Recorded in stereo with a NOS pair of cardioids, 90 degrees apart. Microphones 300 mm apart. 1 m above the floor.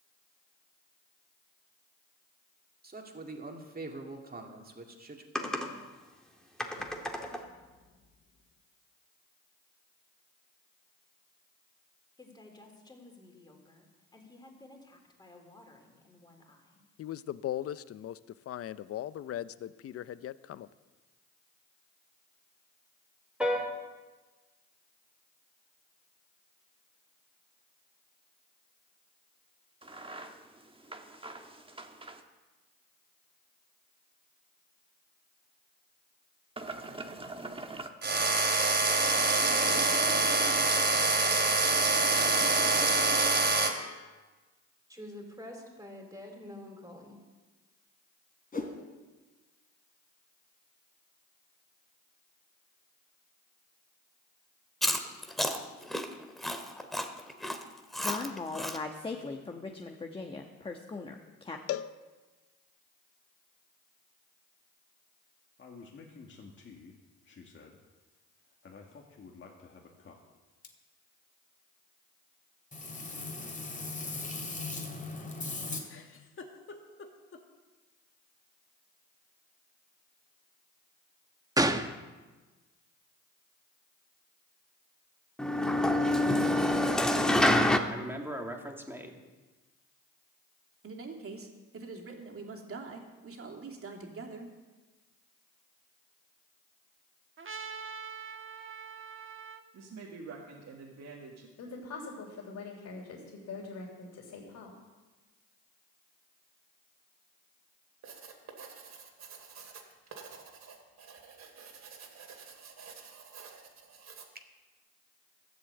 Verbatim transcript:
Such were the unfavorable comments which Church... His digestion was mediocre, and he had been attacked by a watering in one eye. He was the boldest and most defiant of all the Reds that Peter had yet come upon. She was oppressed by a dead melancholy. John Hall arrived safely from Richmond, Virginia, per schooner, Captain. I was making some tea, she said, and I thought you would like to have a cup. Made. And in any case, if it is written that we must die, we shall at least die together. This may be reckoned an advantage. It was impossible for the wedding carriages to go directly to Saint Paul.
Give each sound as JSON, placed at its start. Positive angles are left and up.
{"t": 2.8, "sound": "a man speaking", "azimuth_deg": -30, "distance_m": 2.5}
{"t": 5.3, "sound": "typing on a keyboard", "azimuth_deg": 0, "distance_m": 2.0}
{"t": 6.8, "sound": "an explosion", "azimuth_deg": 50, "distance_m": 2.0}
{"t": 12.2, "sound": "a woman speaking", "azimuth_deg": 15, "distance_m": 3.5}
{"t": 17.0, "sound": "a man speaking", "azimuth_deg": 55, "distance_m": 0.6}
{"t": 23.4, "sound": "a piano", "azimuth_deg": -5, "distance_m": 3.0}
{"t": 29.8, "sound": "a crack", "azimuth_deg": -15, "distance_m": 1.3}
{"t": 36.6, "sound": "boiling", "azimuth_deg": -20, "distance_m": 1.2}
{"t": 38.0, "sound": "a drill", "azimuth_deg": -35, "distance_m": 3.0}
{"t": 44.9, "sound": "a woman speaking", "azimuth_deg": -10, "distance_m": 4.0}
{"t": 48.5, "sound": "a whoosh", "azimuth_deg": 30, "distance_m": 3.0}
{"t": 54.8, "sound": "chewing", "azimuth_deg": 0, "distance_m": 1.5}
{"t": 58.0, "sound": "a woman speaking", "azimuth_deg": 20, "distance_m": 1.3}
{"t": 61.7, "sound": "a cowbell", "azimuth_deg": 55, "distance_m": 0.6}
{"t": 65.6, "sound": "a man speaking", "azimuth_deg": 40, "distance_m": 2.0}
{"t": 70.6, "sound": "cutlery clinking", "azimuth_deg": 50, "distance_m": 2.5}
{"t": 72.7, "sound": "frying", "azimuth_deg": 25, "distance_m": 3.5}
{"t": 75.9, "sound": "a giggle", "azimuth_deg": 45, "distance_m": 2.0}
{"t": 81.6, "sound": "a gunshot", "azimuth_deg": -10, "distance_m": 0.9}
{"t": 85.4, "sound": "a sliding door", "azimuth_deg": 0, "distance_m": 1.1}
{"t": 87.9, "sound": "a man speaking", "azimuth_deg": -10, "distance_m": 2.5}
{"t": 90.8, "sound": "a man speaking", "azimuth_deg": -50, "distance_m": 3.0}
{"t": 97.4, "sound": "a trumpet", "azimuth_deg": -45, "distance_m": 1.1}
{"t": 99.7, "sound": "a woman speaking", "azimuth_deg": -70, "distance_m": 2.0}
{"t": 101.6, "sound": "a woman speaking", "azimuth_deg": 70, "distance_m": 3.5}
{"t": 108.0, "sound": "writing", "azimuth_deg": -65, "distance_m": 2.5}
{"t": 114.3, "sound": "a finger snap", "azimuth_deg": -30, "distance_m": 1.6}